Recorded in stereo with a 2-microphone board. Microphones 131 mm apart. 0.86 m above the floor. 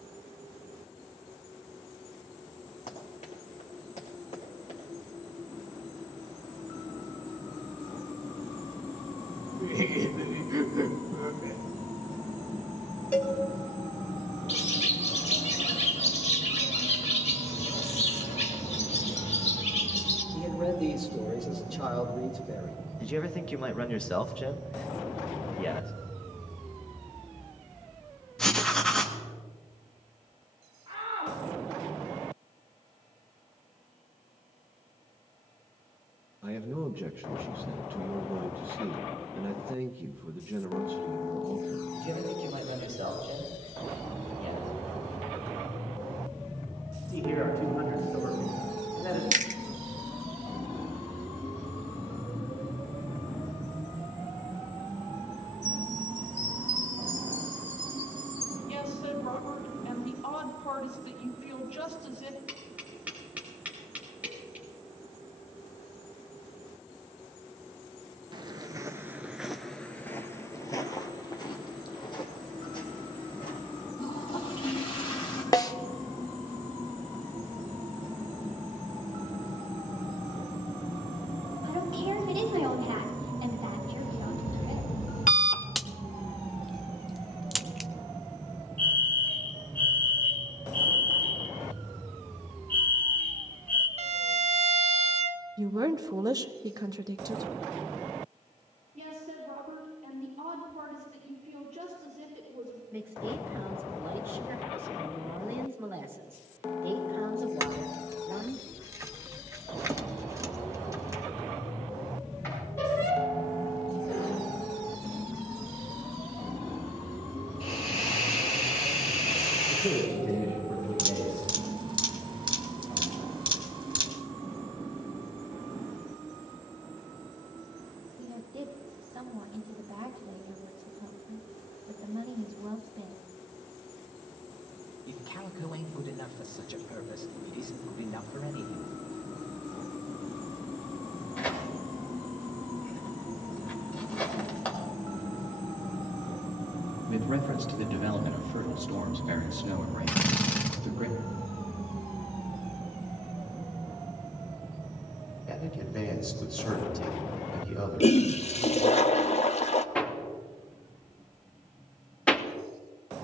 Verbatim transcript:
He had read these stories as a child reads fairy. Did you ever think you might run yourself, Jen? Yes. I have no objection, she said, to your wanting to see, and I thank you for the generosity of your offer. Do you ever think you might run yourself, Jen? Yes. See, here are two hundred stories. And that is... Yes, said Robert, and the odd part is that you feel just as if... I don't care if it is my own hat, and that you're beyond regret. You weren't foolish, he contradicted. Yes, said Robert, and the odd part is that you feel just as if it was... Mix eight pounds of light sugar house or New Orleans molasses, eight pounds of water, one... The tour continued for three days. We have dipped somewhat into the bag today, Edward, said Humphrey, but the money is well spent. If calico ain't good enough for such a purpose, it isn't good enough for anything. With reference to the development of fertile storms bearing snow and rain, the great Attic advanced with certainty, and the others.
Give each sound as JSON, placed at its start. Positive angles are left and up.
{"t": 2.9, "sound": "running footsteps", "side_deg": 65, "distance_m": 3.5}
{"t": 9.6, "sound": "laughter", "side_deg": -30, "distance_m": 1.1}
{"t": 13.1, "sound": "a cowbell", "side_deg": 10, "distance_m": 1.4}
{"t": 14.5, "sound": "a bird", "side_deg": 55, "distance_m": 1.4}
{"t": 20.3, "sound": "a man speaking", "side_deg": -5, "distance_m": 3.0}
{"t": 23.0, "sound": "a man speaking", "side_deg": 5, "distance_m": 0.9}
{"t": 28.4, "sound": "writing", "side_deg": 5, "distance_m": 1.2}
{"t": 30.9, "sound": "a shout", "side_deg": -45, "distance_m": 4.0}
{"t": 36.4, "sound": "a man speaking", "side_deg": -15, "distance_m": 0.8}
{"t": 41.9, "sound": "a man speaking", "side_deg": -60, "distance_m": 7.0}
{"t": 47.1, "sound": "a man speaking", "side_deg": 20, "distance_m": 7.0}
{"t": 49.3, "sound": "chewing", "side_deg": -75, "distance_m": 0.7}
{"t": 55.6, "sound": "a chime", "side_deg": 60, "distance_m": 2.5}
{"t": 58.7, "sound": "a woman speaking", "side_deg": 55, "distance_m": 4.5}
{"t": 62.5, "sound": "tapping", "side_deg": -10, "distance_m": 3.5}
{"t": 68.3, "sound": "footsteps", "side_deg": -35, "distance_m": 1.0}
{"t": 74.0, "sound": "a toilet flushing", "side_deg": 45, "distance_m": 3.5}
{"t": 75.5, "sound": "a snare drum", "side_deg": 30, "distance_m": 0.6}
{"t": 81.6, "sound": "a woman speaking", "side_deg": -40, "distance_m": 6.0}
{"t": 84.0, "sound": "an alarm clock", "side_deg": 80, "distance_m": 1.5}
{"t": 85.8, "sound": "a crack", "side_deg": 0, "distance_m": 0.5}
{"t": 88.8, "sound": "a fire alarm", "side_deg": 15, "distance_m": 1.3}
{"t": 94.0, "sound": "a violin", "side_deg": -55, "distance_m": 0.7}
{"t": 95.6, "sound": "a woman speaking", "side_deg": -30, "distance_m": 0.8}
{"t": 99.0, "sound": "a woman speaking", "side_deg": -70, "distance_m": 3.5}
{"t": 102.9, "sound": "a woman speaking", "side_deg": -20, "distance_m": 3.0}
{"t": 107.6, "sound": "a clink", "side_deg": -25, "distance_m": 1.0}
{"t": 112.4, "sound": "a squeak", "side_deg": 20, "distance_m": 8.5}
{"t": 117.6, "sound": "a hiss", "side_deg": 45, "distance_m": 4.5}
{"t": 119.7, "sound": "a man speaking", "side_deg": 15, "distance_m": 7.5}
{"t": 121.0, "sound": "dripping", "side_deg": -40, "distance_m": 1.5}
{"t": 128.2, "sound": "a woman speaking", "side_deg": -45, "distance_m": 1.5}
{"t": 135.1, "sound": "a man speaking", "side_deg": 35, "distance_m": 1.1}
{"t": 141.4, "sound": "tearing paper", "side_deg": 10, "distance_m": 2.5}
{"t": 147.1, "sound": "a man speaking", "side_deg": -70, "distance_m": 1.9}
{"t": 150.1, "sound": "a drill", "side_deg": 10, "distance_m": 0.9}
{"t": 155.5, "sound": "a man speaking", "side_deg": 5, "distance_m": 4.5}
{"t": 158.0, "sound": "a toilet flushing", "side_deg": 55, "distance_m": 0.5}
{"t": 159.9, "sound": "hammering", "side_deg": 10, "distance_m": 1.0}